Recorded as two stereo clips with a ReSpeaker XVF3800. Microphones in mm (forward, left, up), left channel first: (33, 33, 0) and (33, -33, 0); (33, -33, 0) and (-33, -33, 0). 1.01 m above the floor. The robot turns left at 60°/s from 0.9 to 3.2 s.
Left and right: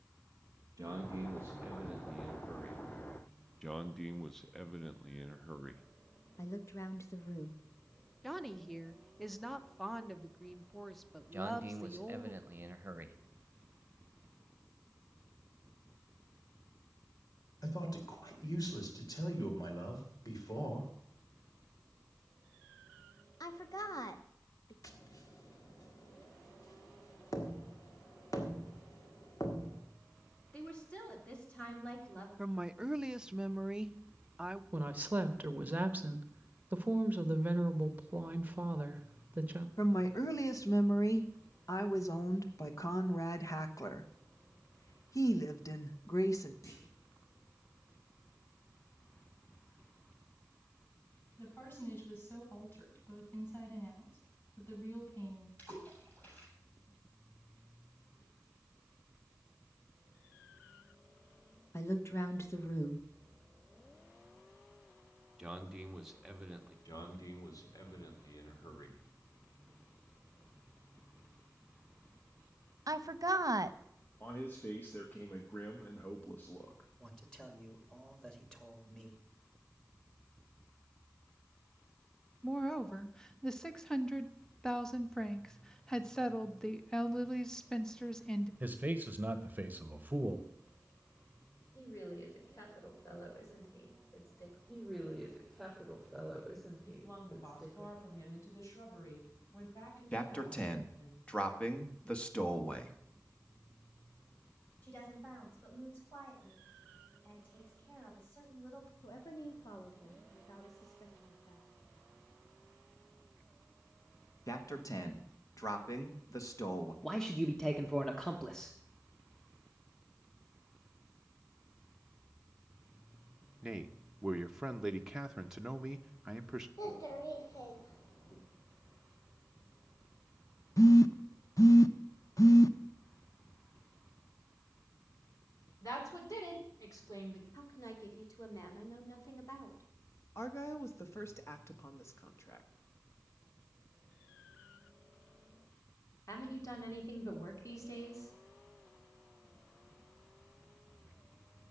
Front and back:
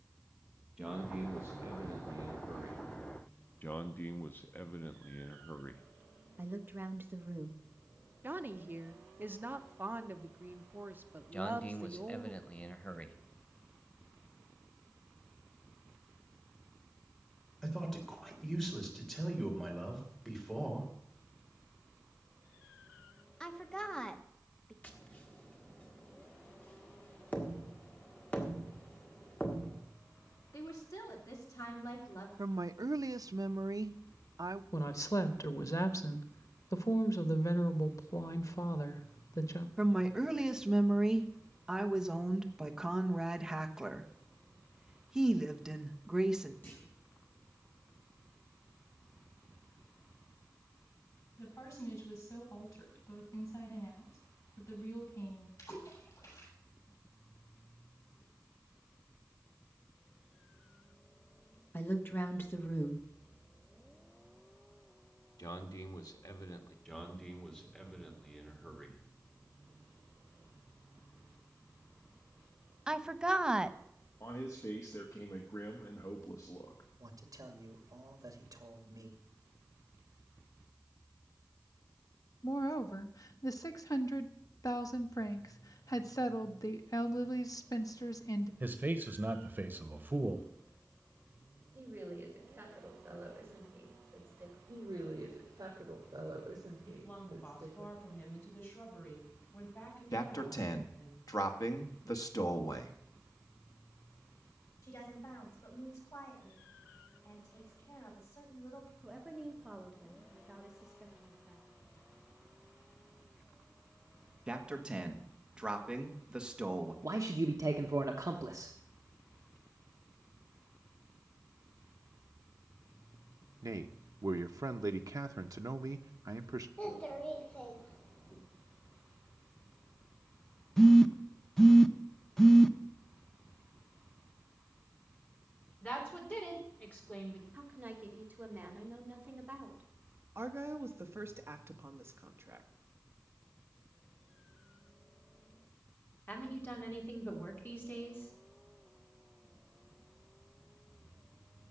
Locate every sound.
0.8 s a man speaking: 100° right, 1.4 m; by 2.8 s 145° left, 1.4 m
3.6 s a man speaking: 10° left, 0.6 m
6.4 s a woman speaking: 125° left, 1.1 m
8.2 s a woman speaking: 175° left, 0.8 m
11.3 s a man speaking: 60° right, 1.1 m
17.6 s a man speaking: 85° left, 3 m
23.4 s a woman speaking: 75° left, 1.2 m
24.8 s tapping: 65° left, 1.7 m
30.5 s a woman speaking: 20° left, 3 m
32.4 s a woman speaking: 170° right, 0.6 m
34.7 s a woman speaking: 30° right, 1.2 m
39.8 s a woman speaking: 100° left, 1.2 m
46.6 s a clunk: 60° left, 5 m
51.4 s a woman speaking: 35° left, 7.5 m
55.6 s a splash: 25° left, 6.5 m
61.7 s a woman speaking: 50° left, 1.6 m
65.4 s a man speaking: 10° right, 1.6 m
66.8 s a man speaking: 75° left, 2.5 m
72.9 s a woman speaking: 100° right, 0.7 m
74.2 s a man speaking: 30° left, 1.4 m
77.0 s a man speaking: 170° left, 2.5 m
82.4 s a woman speaking: 10° left, 1.1 m
88.6 s a man speaking: 135° right, 0.9 m
91.7 s a woman speaking: 125° left, 4.5 m
94.7 s a woman speaking: 175° left, 4.5 m
96.9 s a woman speaking: 50° left, 6 m
100.1 s a man speaking: 15° left, 1.5 m
104.8 s a woman speaking: 30° left, 6.5 m
109.0 s a woman speaking: 100° left, 1.8 m
114.5 s a man speaking: 105° left, 1.8 m
117.0 s a man speaking: 170° left, 1.0 m
123.6 s a man speaking: 170° right, 0.7 m
126.8 s a child speaking: 70° left, 2.5 m
130.8 s a phone buzzing: 80° left, 0.7 m
135.8 s a woman speaking: 65° left, 4 m
137.5 s a woman speaking: 115° left, 3 m
140.3 s a woman speaking: 130° left, 1.4 m
146.3 s a woman speaking: 55° left, 2.5 m